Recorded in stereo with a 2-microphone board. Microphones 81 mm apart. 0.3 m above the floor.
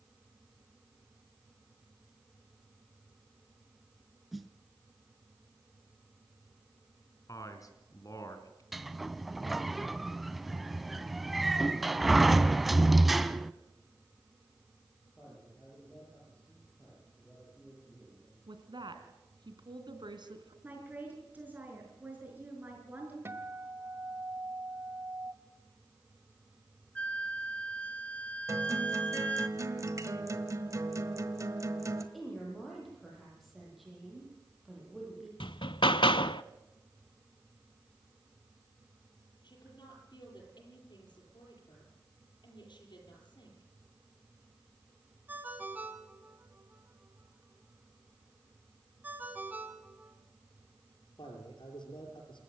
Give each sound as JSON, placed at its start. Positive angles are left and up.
{"t": 4.3, "sound": "a snare drum", "side_deg": 0, "distance_m": 0.8}
{"t": 7.3, "sound": "a man speaking", "side_deg": 45, "distance_m": 3.0}
{"t": 8.7, "sound": "a sliding door", "side_deg": 0, "distance_m": 0.6}
{"t": 15.2, "sound": "a man speaking", "side_deg": 15, "distance_m": 9.5}
{"t": 18.5, "sound": "a woman speaking", "side_deg": -65, "distance_m": 3.0}
{"t": 20.6, "sound": "a woman speaking", "side_deg": -20, "distance_m": 5.5}
{"t": 23.2, "sound": "a guitar", "side_deg": -30, "distance_m": 1.3}
{"t": 26.9, "sound": "a flute", "side_deg": 15, "distance_m": 0.9}
{"t": 28.5, "sound": "a guitar", "side_deg": -40, "distance_m": 1.6}
{"t": 32.1, "sound": "a woman speaking", "side_deg": 0, "distance_m": 9.0}
{"t": 35.4, "sound": "hammering", "side_deg": 85, "distance_m": 0.5}
{"t": 39.4, "sound": "a woman speaking", "side_deg": 60, "distance_m": 9.0}
{"t": 45.3, "sound": "a ringtone", "side_deg": -20, "distance_m": 2.5}
{"t": 51.2, "sound": "a man speaking", "side_deg": 75, "distance_m": 6.0}